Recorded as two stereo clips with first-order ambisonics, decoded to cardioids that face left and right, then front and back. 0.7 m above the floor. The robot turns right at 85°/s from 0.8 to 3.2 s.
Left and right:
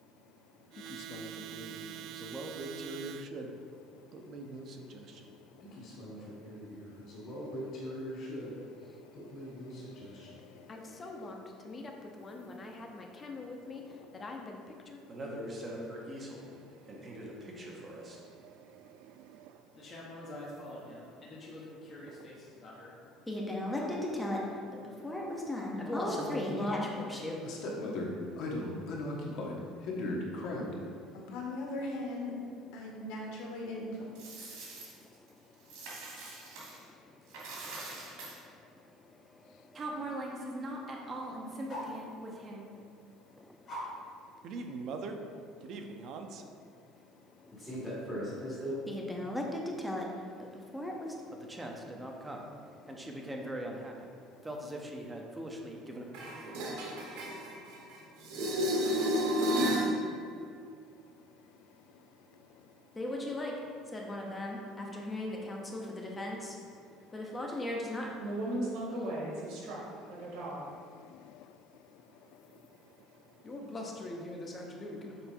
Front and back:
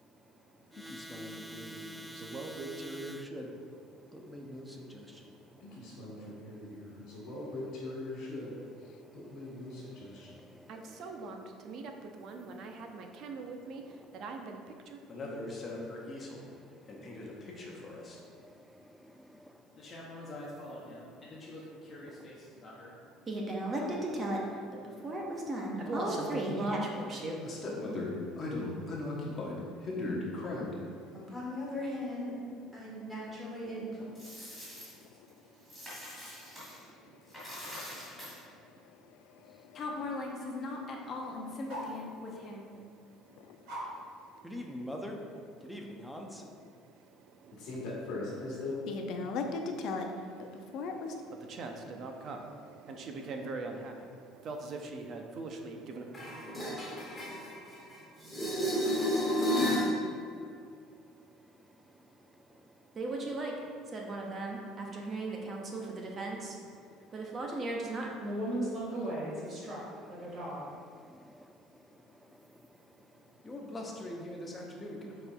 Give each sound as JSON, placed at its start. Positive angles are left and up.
{"t": 0.8, "sound": "a man speaking", "azimuth_deg": 55, "distance_m": 0.6}
{"t": 5.6, "sound": "a man speaking", "azimuth_deg": 30, "distance_m": 2.0}
{"t": 10.7, "sound": "a woman speaking", "azimuth_deg": 155, "distance_m": 0.6}
{"t": 15.1, "sound": "a man speaking", "azimuth_deg": -45, "distance_m": 1.0}
{"t": 19.8, "sound": "a man speaking", "azimuth_deg": 50, "distance_m": 0.9}
{"t": 23.3, "sound": "a woman speaking", "azimuth_deg": 165, "distance_m": 0.8}
{"t": 25.8, "sound": "a man speaking", "azimuth_deg": 165, "distance_m": 0.8}
{"t": 27.4, "sound": "a man speaking", "azimuth_deg": 65, "distance_m": 1.2}
{"t": 31.1, "sound": "a woman speaking", "azimuth_deg": 95, "distance_m": 1.7}
{"t": 34.1, "sound": "a dropped coin", "azimuth_deg": -95, "distance_m": 2.5}
{"t": 39.8, "sound": "a woman speaking", "azimuth_deg": -40, "distance_m": 0.8}
{"t": 41.7, "sound": "a whoosh", "azimuth_deg": 160, "distance_m": 2.5}
{"t": 44.4, "sound": "a man speaking", "azimuth_deg": -90, "distance_m": 0.6}
{"t": 47.5, "sound": "a man speaking", "azimuth_deg": 0, "distance_m": 1.5}
{"t": 48.9, "sound": "a woman speaking", "azimuth_deg": 0, "distance_m": 0.6}
{"t": 51.3, "sound": "a man speaking", "azimuth_deg": -165, "distance_m": 0.6}
{"t": 56.1, "sound": "dishes clattering", "azimuth_deg": -90, "distance_m": 1.4}
{"t": 63.0, "sound": "a woman speaking", "azimuth_deg": 150, "distance_m": 0.7}
{"t": 68.2, "sound": "a woman speaking", "azimuth_deg": -120, "distance_m": 2.5}
{"t": 73.4, "sound": "a man speaking", "azimuth_deg": 55, "distance_m": 0.6}